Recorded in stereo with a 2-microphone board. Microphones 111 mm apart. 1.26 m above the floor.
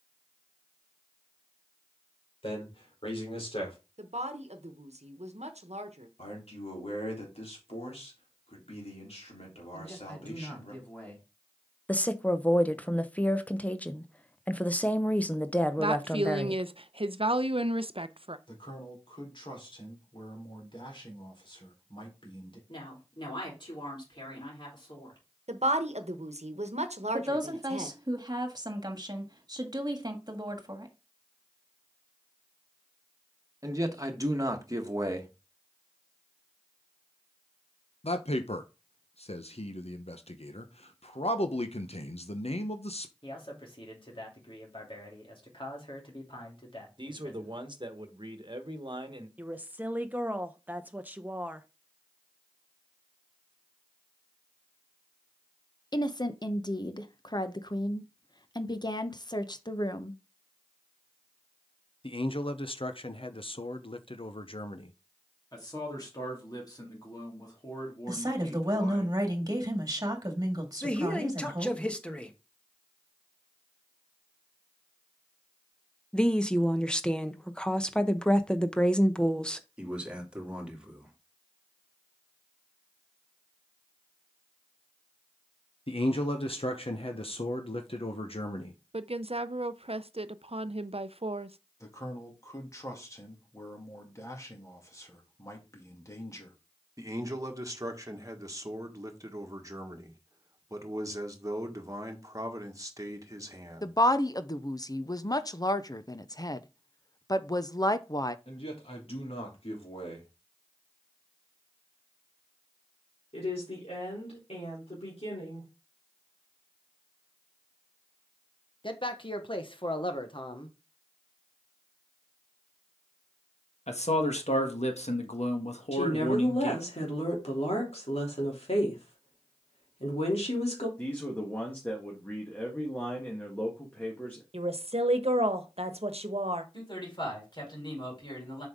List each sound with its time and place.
2.4 s a man speaking: 60° left (ahead or behind), 4 m
4.0 s a woman speaking: 80° right, 1.0 m
6.2 s a man speaking: 70° left (ahead or behind), 3.5 m
9.7 s a man speaking: 15° left (ahead or behind), 3.5 m
11.9 s a woman speaking: 10° left (ahead or behind), 0.7 m
15.8 s a woman speaking: 55° right (ahead or behind), 0.6 m
18.5 s a man speaking: 45° left (ahead or behind), 4 m
22.7 s a woman speaking: 45° left (ahead or behind), 4 m
25.5 s a woman speaking: 85° right, 1.1 m
27.1 s a woman speaking: 40° right (ahead or behind), 1.7 m
33.6 s a man speaking: 30° right (ahead or behind), 1.4 m
38.0 s a man speaking: 65° left (ahead or behind), 0.9 m
43.2 s a man speaking: 50° left (ahead or behind), 3 m
47.0 s a man speaking: 45° right (ahead or behind), 1.3 m
49.4 s a woman speaking: 15° right (ahead or behind), 0.9 m
55.9 s a woman speaking: 40° left (ahead or behind), 0.8 m
62.0 s a man speaking: 55° left (ahead or behind), 0.8 m
65.5 s a man speaking: 35° left (ahead or behind), 2 m
68.1 s a woman speaking: 35° right (ahead or behind), 2.0 m
70.8 s a man speaking: 10° left (ahead or behind), 1.2 m
76.1 s a woman speaking: 5° left (ahead or behind), 0.8 m
79.8 s a man speaking: 10° right (ahead or behind), 2.5 m
85.9 s a man speaking: 60° left (ahead or behind), 0.9 m
88.9 s a woman speaking: 60° right (ahead or behind), 0.6 m
91.8 s a man speaking: 30° left (ahead or behind), 2.5 m
97.0 s a man speaking: 30° right (ahead or behind), 1.5 m
103.8 s a woman speaking: 35° left (ahead or behind), 0.6 m
108.5 s a man speaking: 60° left (ahead or behind), 3 m
113.3 s a woman speaking: 60° left (ahead or behind), 3.5 m
118.8 s a man speaking: 50° left (ahead or behind), 1.2 m
123.9 s a man speaking: 85° left, 1.4 m
125.9 s a woman speaking: 70° left (ahead or behind), 3 m
131.0 s a man speaking: 15° left (ahead or behind), 1.5 m
134.5 s a woman speaking: 65° right (ahead or behind), 1.1 m
136.7 s a man speaking: 40° left (ahead or behind), 5 m